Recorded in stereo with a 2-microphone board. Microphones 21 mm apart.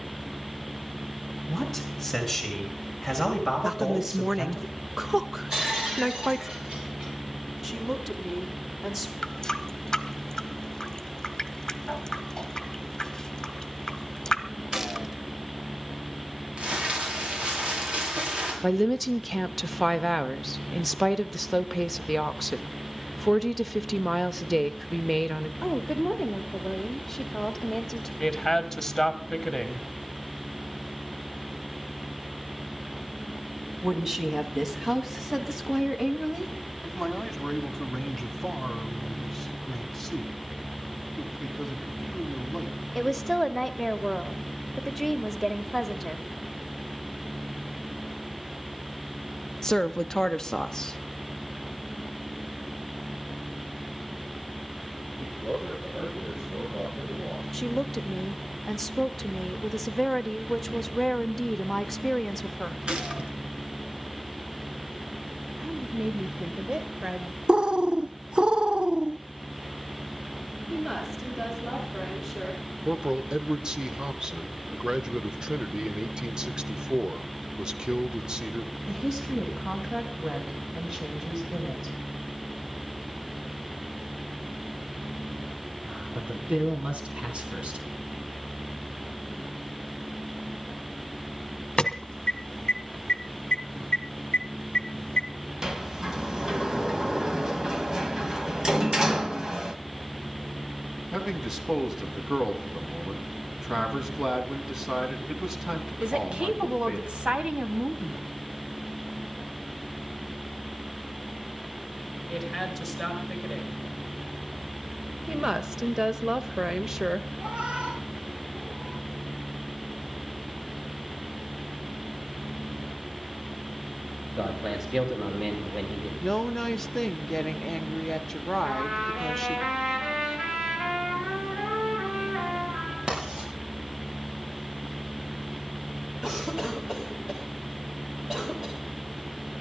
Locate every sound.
1.5 s a man speaking: 5° left (ahead or behind), 4.5 m; by 4.6 s 5° right (ahead or behind), 8.5 m
3.6 s a woman speaking: 15° right (ahead or behind), 1.1 m
5.5 s breaking glass: 35° right (ahead or behind), 5.5 m
7.6 s a woman speaking: 15° right (ahead or behind), 4 m
9.2 s a running tap: 30° left (ahead or behind), 1.4 m
14.7 s a gunshot: 20° right (ahead or behind), 0.8 m
16.6 s crumpling: 80° right, 8.5 m
18.6 s a woman speaking: centre (ahead or behind), 0.9 m
25.6 s a woman speaking: 10° left (ahead or behind), 1.3 m
28.2 s a woman speaking: 15° left (ahead or behind), 1.9 m
33.8 s a woman speaking: 20° right (ahead or behind), 2.5 m
36.8 s a man speaking: 5° right (ahead or behind), 3 m
43.0 s a woman speaking: centre (ahead or behind), 1.6 m
49.6 s a woman speaking: 20° left (ahead or behind), 0.8 m
55.2 s a man speaking: 50° right (ahead or behind), 7 m
57.5 s a woman speaking: 5° left (ahead or behind), 0.9 m
62.9 s a gunshot: 60° right (ahead or behind), 2.5 m
65.6 s a woman speaking: 50° right (ahead or behind), 1.3 m
67.5 s a bird: 55° right (ahead or behind), 0.7 m
70.7 s a woman speaking: 15° right (ahead or behind), 9 m
72.8 s a man speaking: 45° right (ahead or behind), 1.3 m
78.9 s a woman speaking: 30° right (ahead or behind), 3.5 m
85.8 s a man speaking: 75° right (ahead or behind), 4 m
91.8 s an alarm: 50° left (ahead or behind), 1.2 m
95.6 s a sliding door: 30° right (ahead or behind), 1.9 m
101.1 s a man speaking: 25° right (ahead or behind), 3 m
106.0 s a woman speaking: 60° right (ahead or behind), 2.5 m
112.3 s a woman speaking: 10° right (ahead or behind), 5.5 m
115.3 s a woman speaking: 25° right (ahead or behind), 1.2 m
117.4 s a cat meowing: 65° right (ahead or behind), 3.5 m
124.4 s a man speaking: 20° right (ahead or behind), 4 m
126.2 s a woman speaking: 15° left (ahead or behind), 1.0 m
128.6 s a trumpet: 45° right (ahead or behind), 6.5 m
133.1 s writing: 55° right (ahead or behind), 9.5 m
136.2 s a cough: 30° right (ahead or behind), 3 m